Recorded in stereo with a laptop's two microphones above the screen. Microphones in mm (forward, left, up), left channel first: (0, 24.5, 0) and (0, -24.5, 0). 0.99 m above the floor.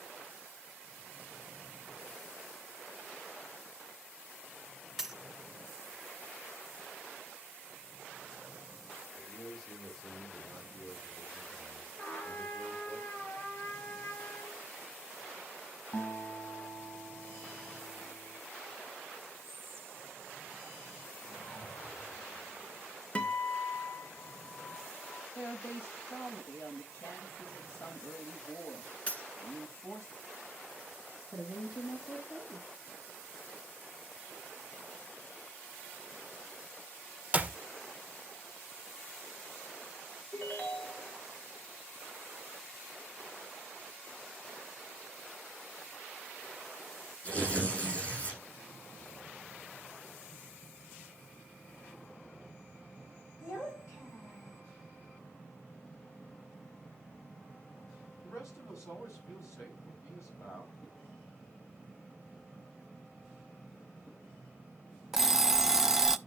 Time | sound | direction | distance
5.0 | a dropped coin | 5° right (ahead or behind) | 1.9 m
9.2 | a man speaking | 15° left (ahead or behind) | 2 m
12.0 | a trumpet | 50° left (ahead or behind) | 2.5 m
15.9 | a guitar | 45° left (ahead or behind) | 6 m
19.4 | whispering | 50° right (ahead or behind) | 0.6 m
21.2 | a whoosh | 75° left (ahead or behind) | 3.5 m
23.1 | a guitar | 25° left (ahead or behind) | 0.8 m
25.4 | a woman speaking | 65° left (ahead or behind) | 5.5 m
29.1 | a dropped coin | 25° left (ahead or behind) | 1.1 m
31.3 | a woman speaking | 35° left (ahead or behind) | 1.2 m
37.3 | a clap | 30° right (ahead or behind) | 0.6 m
40.3 | a ringtone | 40° left (ahead or behind) | 3 m
47.2 | tearing paper | 35° left (ahead or behind) | 6 m
53.4 | a child speaking | 75° left (ahead or behind) | 5 m
58.2 | a man speaking | 70° left (ahead or behind) | 6 m
65.1 | an alarm clock | 5° right (ahead or behind) | 0.5 m